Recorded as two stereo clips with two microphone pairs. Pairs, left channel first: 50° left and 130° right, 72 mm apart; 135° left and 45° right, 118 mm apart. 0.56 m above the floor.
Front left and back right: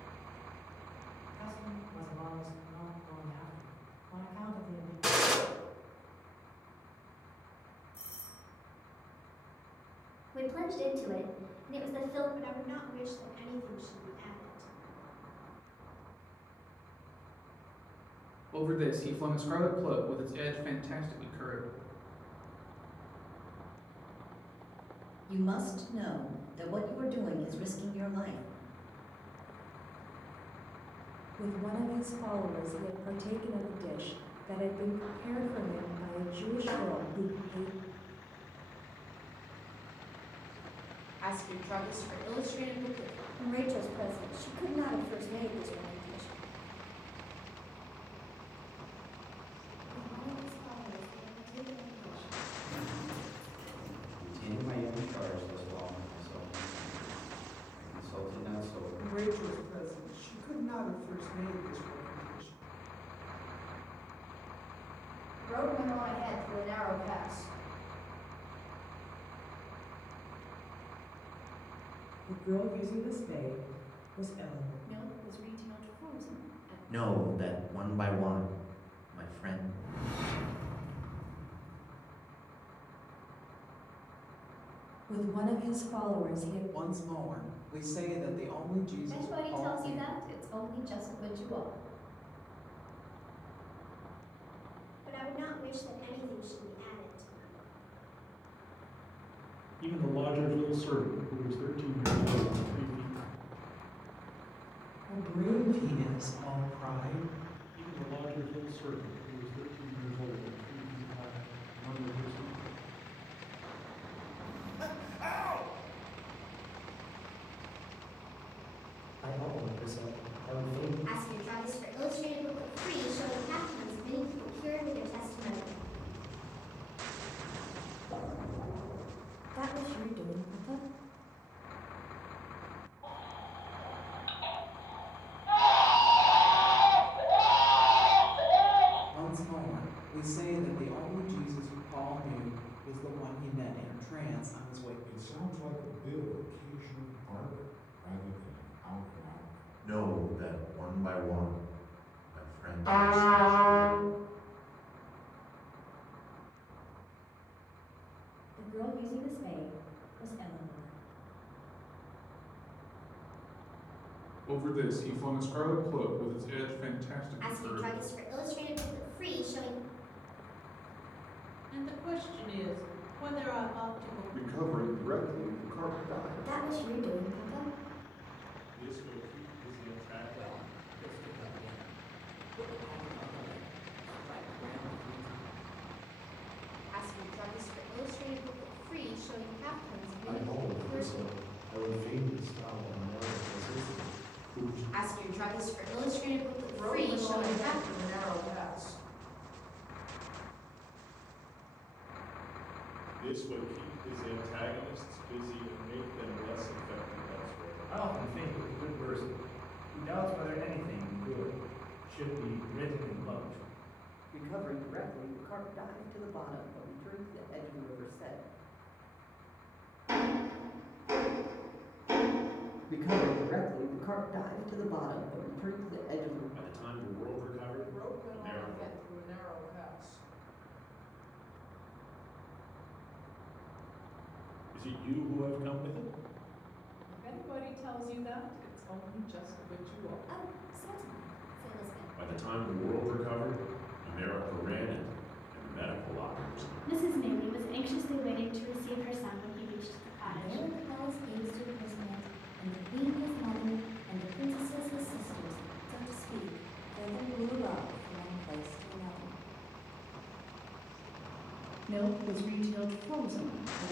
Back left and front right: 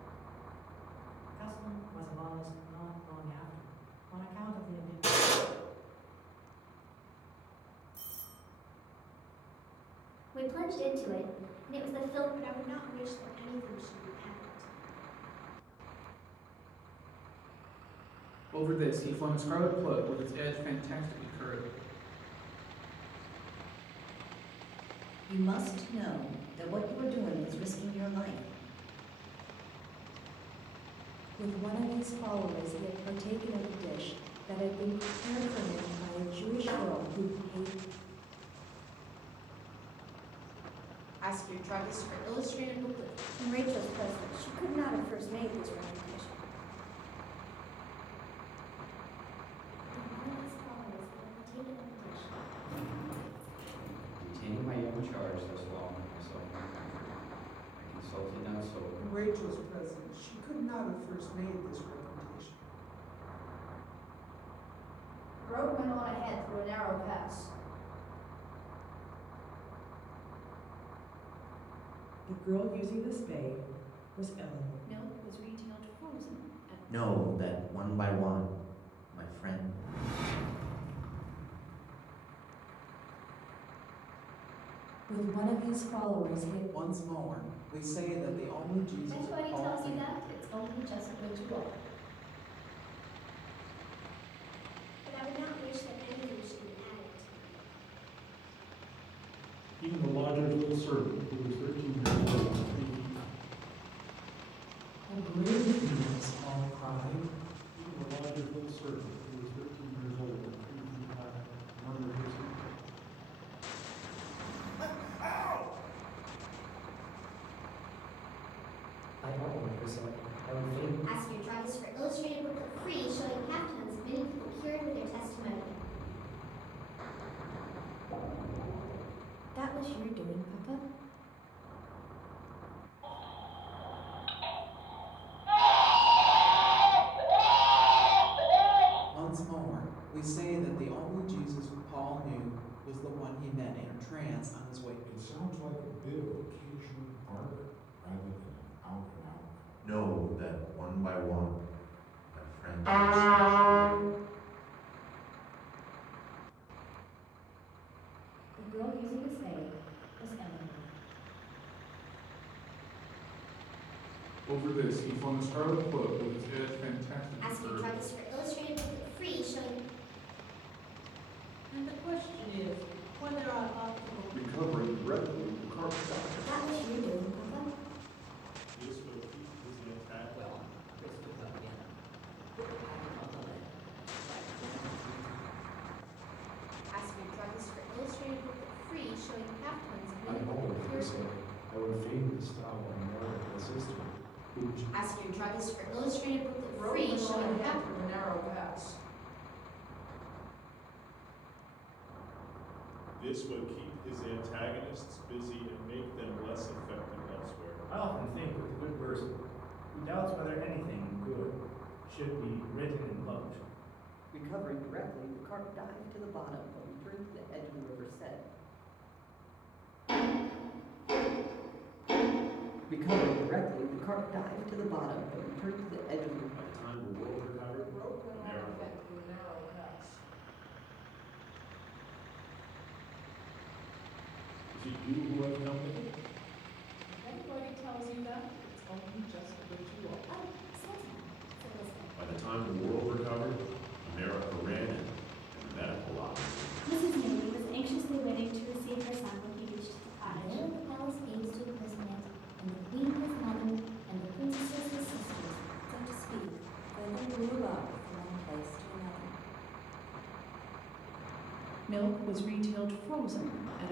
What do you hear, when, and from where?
1.3 s a man speaking: 75° left, 1.8 m
5.0 s a gunshot: 145° left, 0.7 m
7.9 s a doorbell: 30° left, 1.3 m
10.3 s a woman speaking: 145° left, 1.6 m
12.3 s a woman speaking: 125° left, 1.9 m
18.5 s a man speaking: 85° right, 0.7 m
25.3 s a woman speaking: 140° right, 1.2 m
31.4 s a woman speaking: 130° right, 0.7 m
36.7 s a snare drum: 90° left, 1.9 m
41.2 s a woman speaking: 95° left, 0.9 m
43.4 s a woman speaking: 125° right, 0.7 m
49.9 s a woman speaking: 130° left, 1.2 m
52.6 s dripping: 160° left, 1.7 m
54.1 s a man speaking: 145° right, 1.3 m
59.0 s a woman speaking: 110° left, 1.1 m
65.4 s a woman speaking: 135° left, 1.5 m
72.3 s a woman speaking: 35° left, 1.2 m
74.9 s a woman speaking: 160° right, 0.8 m
76.9 s a man speaking: 150° left, 0.7 m
79.7 s a whoosh: 65° left, 1.1 m
85.1 s a woman speaking: 150° left, 0.8 m
86.7 s a woman speaking: 175° right, 1.1 m
89.0 s a woman speaking: 75° right, 1.2 m
95.1 s a woman speaking: 105° left, 1.6 m
99.8 s a man speaking: 120° left, 0.7 m
102.0 s a clunk: straight behind, 0.8 m
105.1 s a woman speaking: 155° left, 1.2 m
107.8 s a man speaking: 10° right, 0.8 m
114.4 s laughter: 135° left, 0.7 m
119.2 s a man speaking: 95° left, 1.7 m
121.0 s a woman speaking: 125° left, 0.9 m
125.8 s a splash: 115° left, 0.8 m
129.6 s a woman speaking: 155° right, 0.7 m
133.0 s a baby crying: 25° left, 0.7 m
139.1 s a woman speaking: 55° left, 0.6 m
145.1 s a man speaking: 85° left, 1.9 m
149.8 s a man speaking: 165° right, 1.5 m
152.8 s a trumpet: 55° left, 1.5 m
158.6 s a woman speaking: 85° left, 1.1 m
164.5 s a man speaking: 25° right, 1.2 m
167.4 s a woman speaking: 165° left, 1.2 m
168.8 s hammering: 175° left, 1.8 m
171.7 s a woman speaking: 60° right, 0.8 m
174.3 s a man speaking: 155° right, 0.9 m
176.4 s a woman speaking: 155° right, 1.5 m
178.8 s a man speaking: 160° right, 1.6 m
180.3 s a man speaking: 95° right, 0.9 m
186.9 s a woman speaking: 115° right, 0.7 m
190.3 s a man speaking: straight behind, 1.1 m
194.9 s a woman speaking: 150° left, 2.0 m
196.7 s a woman speaking: 165° right, 1.4 m
203.2 s a man speaking: 130° right, 1.1 m
207.9 s a man speaking: 155° left, 1.3 m
214.3 s a man speaking: 75° left, 0.7 m
220.1 s ticking: straight behind, 0.5 m
222.9 s a man speaking: 50° left, 1.2 m
226.5 s a man speaking: 55° right, 1.1 m
227.9 s a woman speaking: 50° right, 1.0 m
234.7 s a man speaking: 160° right, 0.7 m
237.1 s a woman speaking: 170° left, 1.1 m
240.3 s a woman speaking: 150° left, 1.1 m
242.2 s a man speaking: 130° right, 1.3 m
246.9 s a woman speaking: 10° right, 0.9 m
250.2 s a woman speaking: 20° left, 0.8 m
255.9 s a woman speaking: 75° left, 0.9 m
261.9 s a woman speaking: 135° right, 0.7 m